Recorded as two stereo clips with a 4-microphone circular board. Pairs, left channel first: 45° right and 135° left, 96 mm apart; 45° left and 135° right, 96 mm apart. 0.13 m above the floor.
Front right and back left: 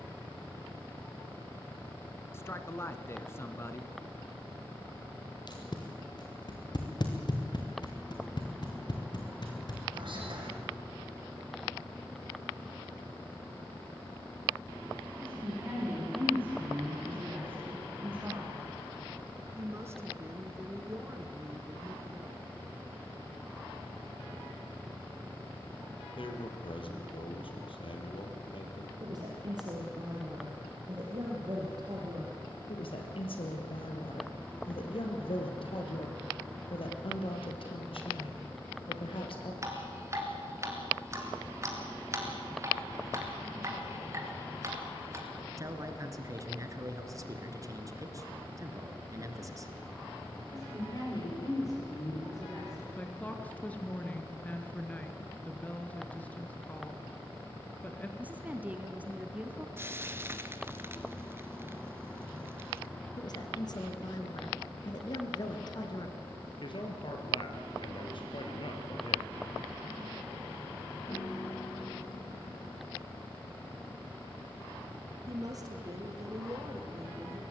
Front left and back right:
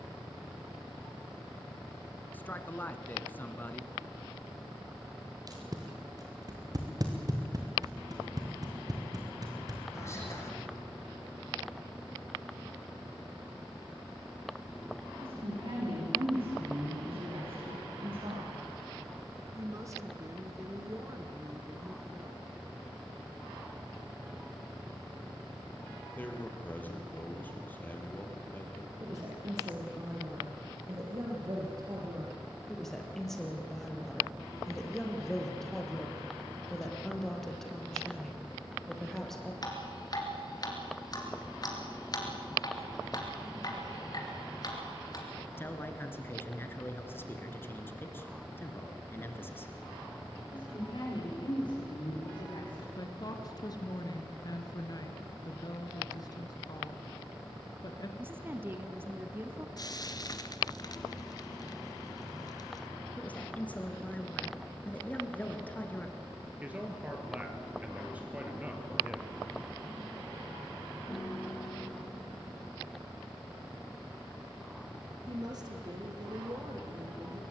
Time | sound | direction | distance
2.3 | a man speaking | 10° right | 1.2 m
5.5 | tape being pulled | 85° right | 2.5 m
9.9 | whispering | 105° left | 5 m
15.2 | a woman speaking | 155° right | 9.5 m
19.6 | a woman speaking | 175° right | 1.9 m
26.2 | a man speaking | 25° right | 3 m
29.0 | a woman speaking | straight behind | 3.5 m
32.7 | a woman speaking | 40° right | 3 m
39.6 | dripping | 85° left | 3 m
45.6 | a man speaking | 100° left | 2 m
50.5 | a woman speaking | 10° left | 8.5 m
53.0 | a woman speaking | 25° left | 1.9 m
58.2 | a woman speaking | 170° right | 1.3 m
59.8 | frying | 75° left | 1.1 m
63.2 | a woman speaking | 25° right | 2 m
66.6 | a man speaking | 65° right | 3 m
71.1 | a piano | 15° right | 6 m
75.3 | a woman speaking | 175° right | 3 m